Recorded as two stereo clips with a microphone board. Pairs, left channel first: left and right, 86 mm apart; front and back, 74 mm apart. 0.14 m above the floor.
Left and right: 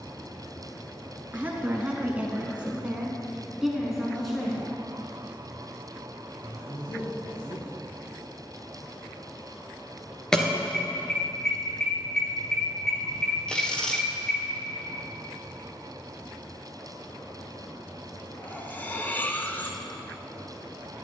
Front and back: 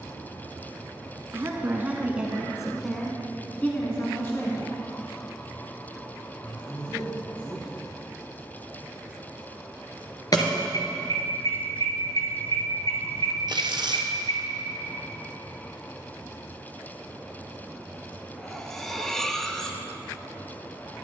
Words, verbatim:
I hope we're hungry ever, sit there. Dinner is almost ready.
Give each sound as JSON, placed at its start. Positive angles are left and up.
{"t": 1.3, "sound": "a woman speaking", "azimuth_deg": -150, "distance_m": 1.4}
{"t": 6.4, "sound": "a man speaking", "azimuth_deg": 70, "distance_m": 2.5}
{"t": 10.3, "sound": "an alarm", "azimuth_deg": 10, "distance_m": 1.8}
{"t": 13.5, "sound": "tearing paper", "azimuth_deg": 170, "distance_m": 1.1}
{"t": 18.4, "sound": "cutlery clinking", "azimuth_deg": 70, "distance_m": 0.7}